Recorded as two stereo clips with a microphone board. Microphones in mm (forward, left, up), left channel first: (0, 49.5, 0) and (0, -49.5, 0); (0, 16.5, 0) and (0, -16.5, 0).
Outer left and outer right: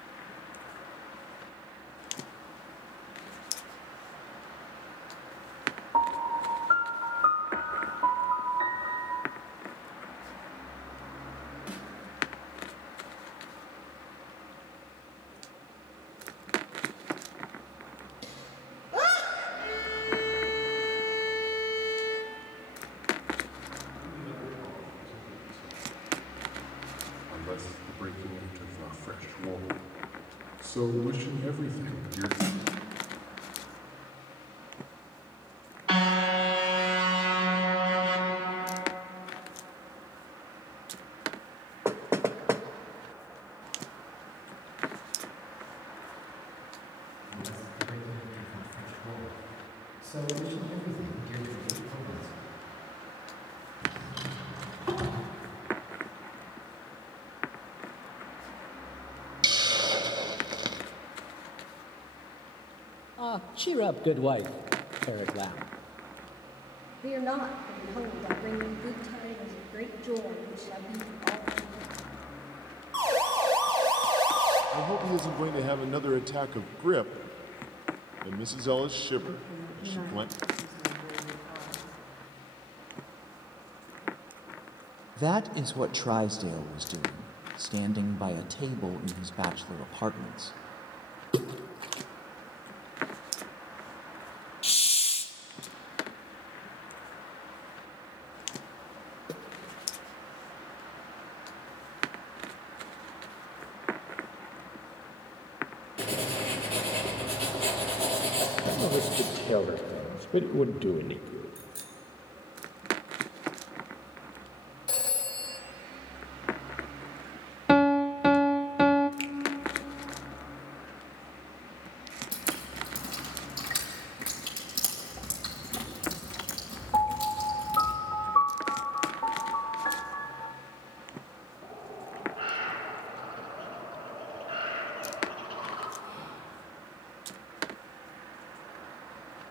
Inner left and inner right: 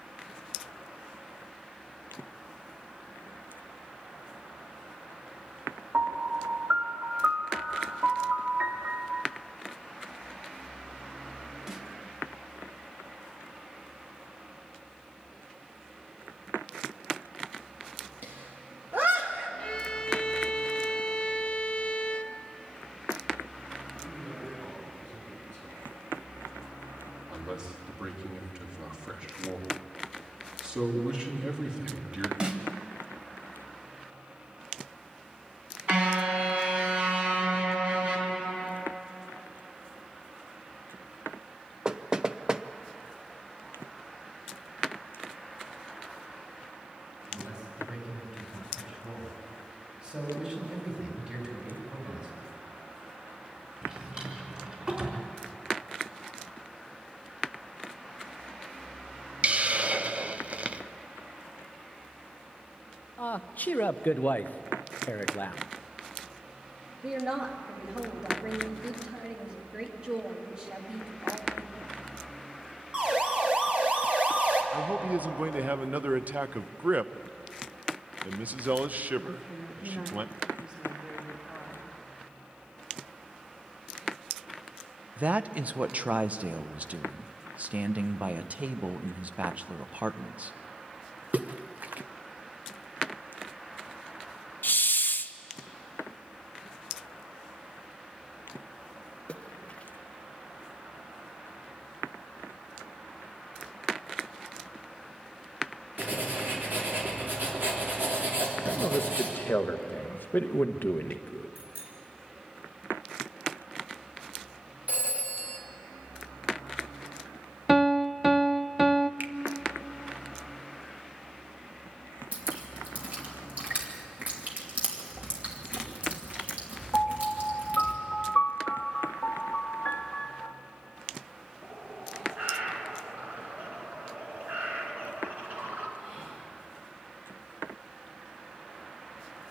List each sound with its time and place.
5.9 s a piano: 55° right (ahead or behind), 1.5 m
11.7 s a snare drum: 15° right (ahead or behind), 1.5 m
18.2 s laughter: 80° right, 2.5 m
19.6 s a violin: 30° left (ahead or behind), 1.3 m
24.0 s a man speaking: 80° right, 9.5 m
27.3 s a man speaking: 25° right (ahead or behind), 2.5 m
32.4 s a snare drum: 30° right (ahead or behind), 1.5 m
35.9 s a car horn: 60° right (ahead or behind), 4.5 m
41.9 s knocking: 25° right (ahead or behind), 0.5 m
47.3 s a man speaking: 30° right (ahead or behind), 5 m
53.8 s a drawer: 35° right (ahead or behind), 4 m
59.4 s a hiss: 45° right (ahead or behind), 0.6 m
63.2 s a man speaking: 60° left (ahead or behind), 0.6 m
67.0 s a woman speaking: 30° right (ahead or behind), 2.5 m
72.9 s a siren: 30° right (ahead or behind), 2.5 m; by 74.6 s 50° right (ahead or behind), 2.5 m
74.7 s a man speaking: 55° right (ahead or behind), 0.6 m
79.2 s a woman speaking: 30° right (ahead or behind), 2.0 m
85.2 s a man speaking: 45° right (ahead or behind), 0.6 m
91.3 s a splash: 55° right (ahead or behind), 0.7 m
94.6 s a hiss: 85° left, 0.6 m
99.3 s a splash: 45° left (ahead or behind), 1.0 m
106.0 s writing: 85° right, 3.5 m
108.7 s a man speaking: 80° left, 1.0 m
111.5 s a bicycle bell: 55° right (ahead or behind), 4.5 m
114.9 s a phone ringing: 50° right (ahead or behind), 3 m
117.7 s a piano: 5° right (ahead or behind), 0.6 m
119.2 s a finger snap: 65° right (ahead or behind), 0.7 m
122.3 s dripping: 55° right (ahead or behind), 3 m
126.9 s a piano: 40° left (ahead or behind), 1.0 m
131.6 s a bird: 65° right (ahead or behind), 3.5 m
136.0 s whispering: 40° right (ahead or behind), 10 m